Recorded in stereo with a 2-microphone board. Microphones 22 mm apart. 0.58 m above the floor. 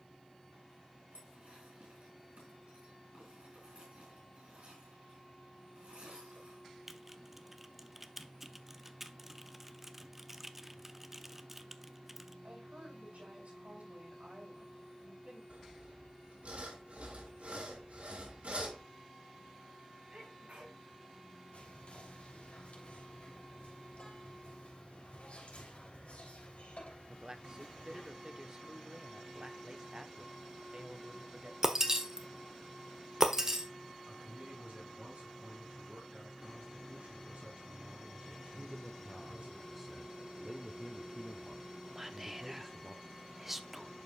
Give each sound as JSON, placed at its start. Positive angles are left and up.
{"t": 1.1, "sound": "dishes clattering", "side_deg": -85, "distance_m": 7.0}
{"t": 6.9, "sound": "typing on a keyboard", "side_deg": -10, "distance_m": 0.5}
{"t": 12.4, "sound": "a woman speaking", "side_deg": -75, "distance_m": 6.5}
{"t": 15.5, "sound": "sawing", "side_deg": -70, "distance_m": 3.0}
{"t": 20.1, "sound": "a sneeze", "side_deg": -65, "distance_m": 5.0}
{"t": 21.5, "sound": "whispering", "side_deg": 70, "distance_m": 3.0}
{"t": 27.1, "sound": "a man speaking", "side_deg": -35, "distance_m": 1.2}
{"t": 31.6, "sound": "breaking glass", "side_deg": -20, "distance_m": 1.1}
{"t": 34.0, "sound": "a man speaking", "side_deg": -65, "distance_m": 6.5}
{"t": 38.5, "sound": "a man speaking", "side_deg": -10, "distance_m": 1.1}
{"t": 42.0, "sound": "whispering", "side_deg": -10, "distance_m": 0.8}